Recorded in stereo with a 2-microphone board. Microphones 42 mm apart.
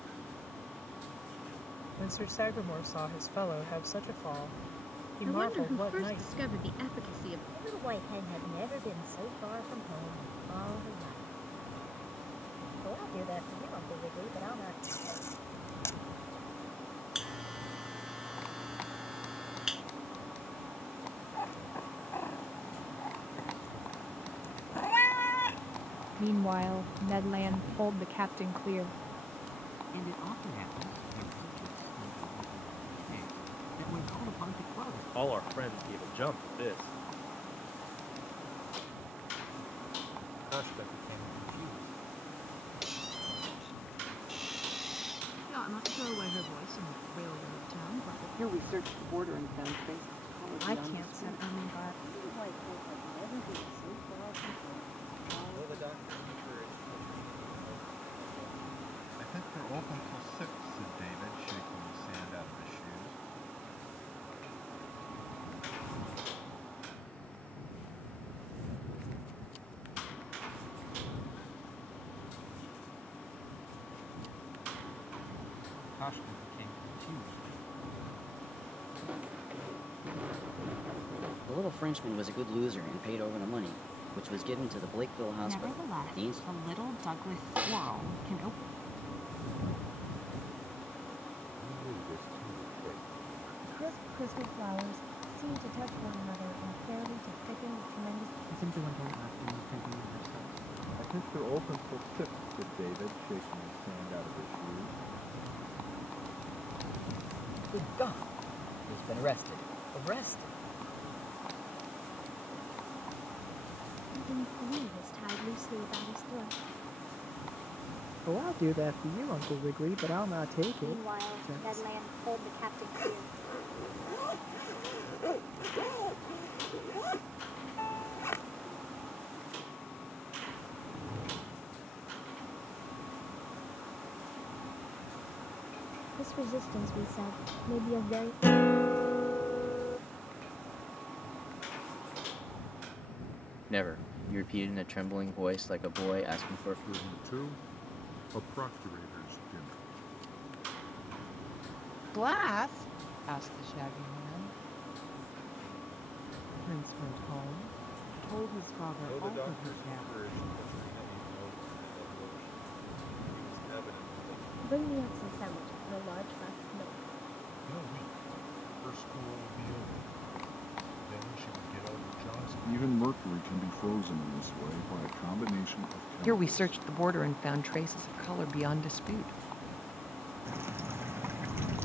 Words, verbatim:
When Sir Sagramore saw his fellow have such a fall, he I marveled wonder who what first knight discovered the efficacy of. The little white hen had never been so far from home all her life. Well, I'll do that for you, Uncle Wiggily, but I'll not. Meanwhile, Ned Land pulled the captain clear. And it often happens that when called upon to close, all our friends gave a jump at this. Prospect became confused. She ought not to throw away her voice in the railroad town, Purple. Here we searched the border and found traces of colony. I can't set Ernie by. The white hen had never been so far from home. Will the doctor encourage the I think they're open till six, said David, shaking the sand out of his shoes. Koshka became confused. The little Frenchman was a good loser and paid over the money, which was given to the Blakeville Hospital. Nevertheless, the, the little Douglas squirrel can open. We knew this teeny trick. Crisp crystal flowers seemed to touch one another and fairly to thicken the tremendous. I simply went on acting and thinking of herself. I think they're open till six, said David, shaking the sand out of his shoes. Good God! He's been arrested. Arrested! Even glue was tied loosely about his throat. Oh, I'll do that for you, Uncle Wiggily, but I'll not take it. Meanwhile, Ned Land pulled the captain clear. This resistance, we said, may be a very... Never, he repeated in a trembling voice like a boy asking for thirty-two, a procurator's dinner. Glass? Asked the Shaggy Man. The prince went home, told his father all of his encouraged the heavy note in that emotion. He was evidently thinking. Bring me up some sandwiches and a large glass of milk. In a week, her school would be over. Then she would get Elder Johnson. Even mercury can be frozen in this way by a combination of chemicals. Here we searched the border and found traces of color beyond dispute.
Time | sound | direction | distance
2.0 | a woman speaking | 90° left | ?
5.2 | a woman speaking | 20° right (ahead or behind) | ?
7.5 | a woman speaking | 50° right (ahead or behind) | ?
12.8 | a man speaking | 25° left (ahead or behind) | ?
14.8 | tape being pulled | 75° left (ahead or behind) | ?
17.1 | a buzzer | 15° right (ahead or behind) | ?
21.3 | a cat meowing | 60° left (ahead or behind) | ?
26.2 | a woman speaking | 45° right (ahead or behind) | ?
29.9 | a man speaking | 50° left (ahead or behind) | ?
35.1 | a man speaking | 40° left (ahead or behind) | ?
40.4 | a man speaking | 85° right | ?
42.8 | a squeak | 10° right (ahead or behind) | ?
45.5 | a woman speaking | 15° left (ahead or behind) | ?
48.4 | a woman speaking | 40° right (ahead or behind) | ?
50.6 | a woman speaking | 80° left | ?
52.0 | a woman speaking | 75° left (ahead or behind) | ?
55.5 | a man speaking | 55° right (ahead or behind) | ?
59.2 | a man speaking | 10° right (ahead or behind) | ?
75.8 | a man speaking | 50° left (ahead or behind) | ?
79.0 | footsteps | 30° right (ahead or behind) | ?
81.5 | a man speaking | 20° right (ahead or behind) | ?
85.4 | a woman speaking | 20° right (ahead or behind) | ?
87.6 | a snare drum | 35° right (ahead or behind) | ?
91.6 | a man speaking | 65° right (ahead or behind) | ?
93.6 | a woman speaking | 70° right (ahead or behind) | ?
98.5 | a man speaking | 60° right (ahead or behind) | ?
101.0 | a man speaking | 70° right (ahead or behind) | ?
107.7 | a man speaking | 45° left (ahead or behind) | ?
114.1 | a woman speaking | 25° right (ahead or behind) | ?
118.3 | a man speaking | 60° right (ahead or behind) | ?
120.8 | a woman speaking | 80° right | ?
122.9 | a zipper | 80° left | ?
127.8 | a piano | 70° left (ahead or behind) | ?
130.8 | a whoosh | 70° right (ahead or behind) | ?
136.2 | a woman speaking | 70° left (ahead or behind) | ?
138.4 | a guitar | 45° left (ahead or behind) | ?
143.7 | a man speaking | 25° left (ahead or behind) | ?
146.9 | a man speaking | 80° left | ?
152.1 | a woman speaking | 10° left (ahead or behind) | ?
156.7 | a woman speaking | 40° left (ahead or behind) | ?
159.1 | a man speaking | 60° left (ahead or behind) | ?
164.6 | a woman speaking | 20° left (ahead or behind) | ?
167.7 | a man speaking | 25° left (ahead or behind) | ?
172.7 | a man speaking | 55° left (ahead or behind) | ?
176.2 | a woman speaking | 25° left (ahead or behind) | ?
180.4 | dripping | 60° right (ahead or behind) | ?